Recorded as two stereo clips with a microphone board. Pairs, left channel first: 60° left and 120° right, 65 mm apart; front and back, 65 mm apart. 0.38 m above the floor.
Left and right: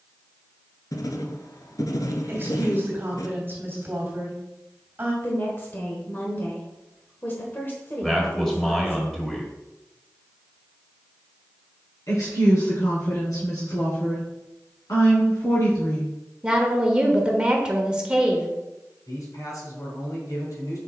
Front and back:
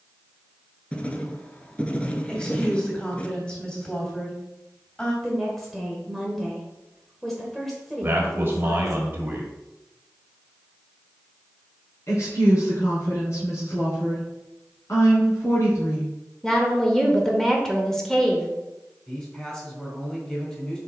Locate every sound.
0.9 s writing: 70° left, 0.8 m
2.3 s a woman speaking: 70° right, 2 m
5.2 s a woman speaking: 85° left, 1.2 m
8.0 s a man speaking: 140° left, 1.9 m
12.1 s a woman speaking: 40° left, 3.5 m
16.4 s a woman speaking: 70° right, 1.2 m
19.1 s a man speaking: 75° left, 3 m